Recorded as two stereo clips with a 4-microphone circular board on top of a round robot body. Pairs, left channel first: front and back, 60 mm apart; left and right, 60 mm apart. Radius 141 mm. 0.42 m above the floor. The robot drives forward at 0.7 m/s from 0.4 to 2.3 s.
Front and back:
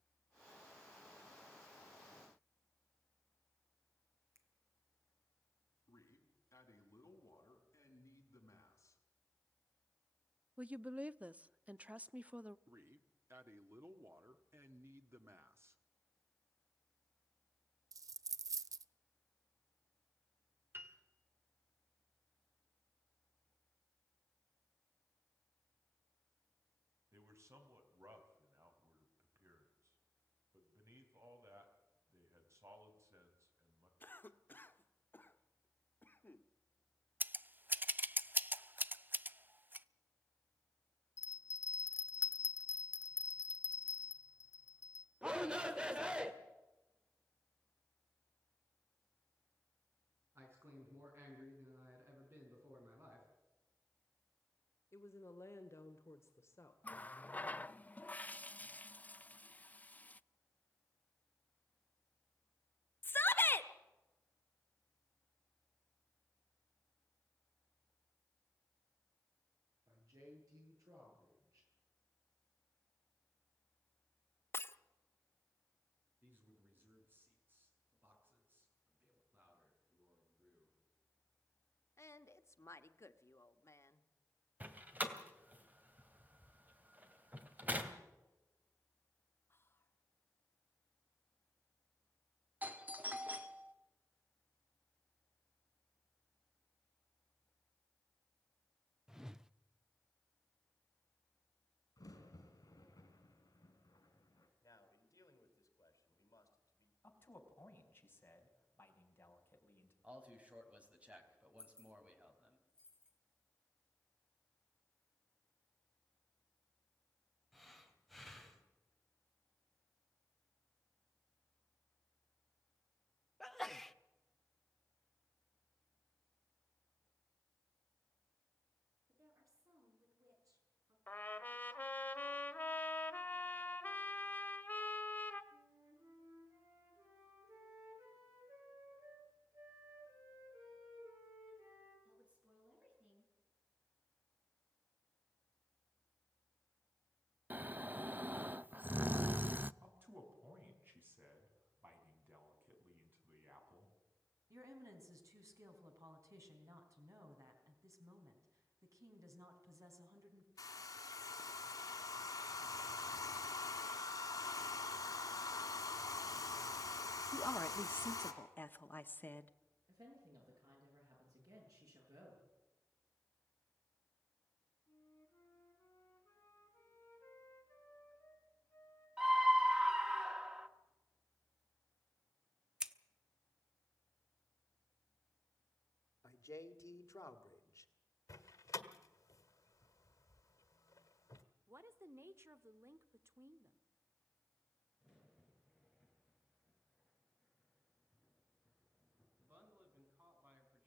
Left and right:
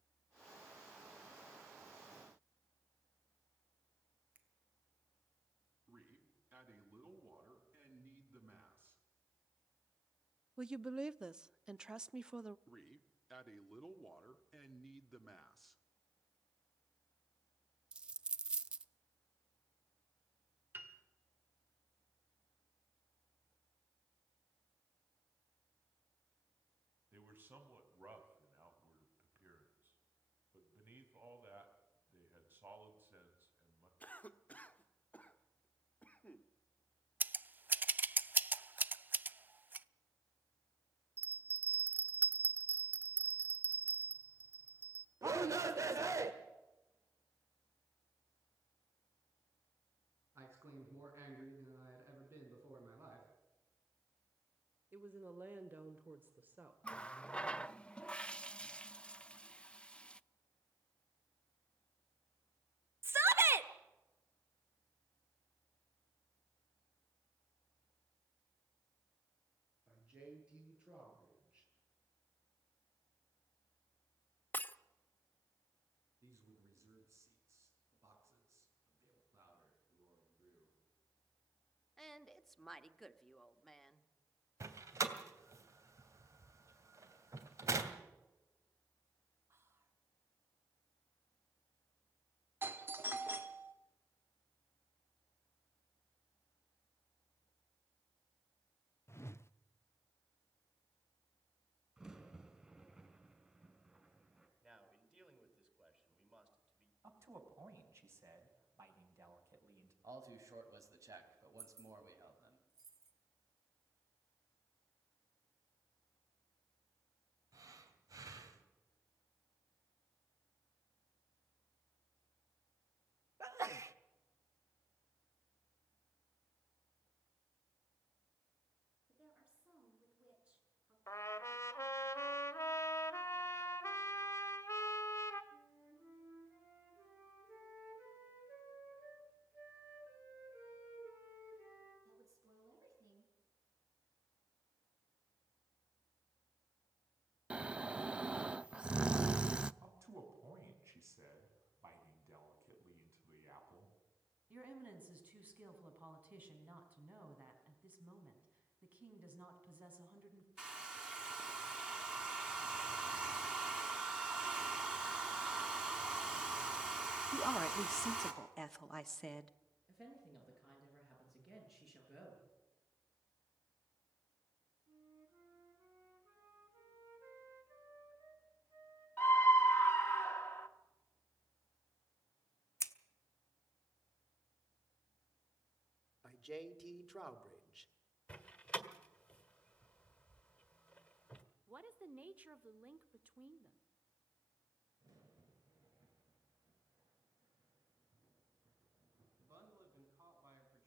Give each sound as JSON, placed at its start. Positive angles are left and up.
{"t": 4.3, "sound": "a finger snap", "azimuth_deg": -150, "distance_m": 2.5}
{"t": 5.9, "sound": "a man speaking", "azimuth_deg": -35, "distance_m": 5.0}
{"t": 10.6, "sound": "a woman speaking", "azimuth_deg": -150, "distance_m": 0.8}
{"t": 12.7, "sound": "a man speaking", "azimuth_deg": 180, "distance_m": 1.5}
{"t": 17.9, "sound": "a dropped coin", "azimuth_deg": -160, "distance_m": 0.5}
{"t": 20.7, "sound": "a piano", "azimuth_deg": -135, "distance_m": 2.5}
{"t": 27.1, "sound": "a man speaking", "azimuth_deg": -145, "distance_m": 3.0}
{"t": 34.0, "sound": "a cough", "azimuth_deg": 40, "distance_m": 1.5}
{"t": 37.2, "sound": "scissors", "azimuth_deg": -135, "distance_m": 0.7}
{"t": 41.2, "sound": "a bell", "azimuth_deg": -40, "distance_m": 0.5}
{"t": 45.2, "sound": "a shout", "azimuth_deg": -110, "distance_m": 1.6}
{"t": 50.4, "sound": "a man speaking", "azimuth_deg": -135, "distance_m": 5.5}
{"t": 54.9, "sound": "a woman speaking", "azimuth_deg": -35, "distance_m": 1.7}
{"t": 56.8, "sound": "a running tap", "azimuth_deg": 35, "distance_m": 0.6}
{"t": 63.0, "sound": "a shout", "azimuth_deg": -50, "distance_m": 1.7}
{"t": 69.9, "sound": "a man speaking", "azimuth_deg": -160, "distance_m": 10.0}
{"t": 74.5, "sound": "breaking glass", "azimuth_deg": 35, "distance_m": 1.0}
{"t": 76.2, "sound": "a man speaking", "azimuth_deg": -125, "distance_m": 7.0}
{"t": 79.3, "sound": "a man speaking", "azimuth_deg": -125, "distance_m": 5.5}
{"t": 82.0, "sound": "a woman speaking", "azimuth_deg": 5, "distance_m": 1.5}
{"t": 84.6, "sound": "a door slam", "azimuth_deg": -120, "distance_m": 2.5}
{"t": 89.5, "sound": "whispering", "azimuth_deg": -45, "distance_m": 2.0}
{"t": 92.6, "sound": "a doorbell", "azimuth_deg": -125, "distance_m": 2.0}
{"t": 99.1, "sound": "a whoosh", "azimuth_deg": 105, "distance_m": 0.7}
{"t": 102.0, "sound": "a crack", "azimuth_deg": -10, "distance_m": 5.0}
{"t": 104.6, "sound": "a man speaking", "azimuth_deg": -15, "distance_m": 4.0}
{"t": 107.0, "sound": "a man speaking", "azimuth_deg": -55, "distance_m": 5.0}
{"t": 110.0, "sound": "a man speaking", "azimuth_deg": -110, "distance_m": 4.5}
{"t": 111.6, "sound": "keys jangling", "azimuth_deg": -75, "distance_m": 4.5}
{"t": 117.5, "sound": "breathing", "azimuth_deg": -90, "distance_m": 2.5}
{"t": 123.4, "sound": "a sneeze", "azimuth_deg": -85, "distance_m": 1.3}
{"t": 129.1, "sound": "a woman speaking", "azimuth_deg": -155, "distance_m": 8.0}
{"t": 131.1, "sound": "a trumpet", "azimuth_deg": 60, "distance_m": 1.3}
{"t": 135.5, "sound": "a flute", "azimuth_deg": -155, "distance_m": 10.0}
{"t": 142.1, "sound": "a woman speaking", "azimuth_deg": -110, "distance_m": 9.5}
{"t": 147.5, "sound": "snoring", "azimuth_deg": -150, "distance_m": 0.7}
{"t": 149.8, "sound": "a man speaking", "azimuth_deg": -125, "distance_m": 5.0}
{"t": 154.5, "sound": "a woman speaking", "azimuth_deg": -150, "distance_m": 4.0}
{"t": 160.6, "sound": "a hair dryer", "azimuth_deg": -10, "distance_m": 2.5}
{"t": 167.3, "sound": "a woman speaking", "azimuth_deg": 15, "distance_m": 1.2}
{"t": 169.9, "sound": "a woman speaking", "azimuth_deg": -175, "distance_m": 10.0}
{"t": 174.9, "sound": "a flute", "azimuth_deg": -55, "distance_m": 5.0}
{"t": 179.2, "sound": "a scream", "azimuth_deg": 130, "distance_m": 1.7}
{"t": 182.8, "sound": "scissors", "azimuth_deg": 110, "distance_m": 1.3}
{"t": 186.2, "sound": "a man speaking", "azimuth_deg": 0, "distance_m": 2.0}
{"t": 188.3, "sound": "a door slam", "azimuth_deg": 20, "distance_m": 1.6}
{"t": 191.7, "sound": "a woman speaking", "azimuth_deg": -150, "distance_m": 1.3}
{"t": 195.0, "sound": "a crack", "azimuth_deg": -100, "distance_m": 6.0}
{"t": 199.4, "sound": "a man speaking", "azimuth_deg": -125, "distance_m": 5.0}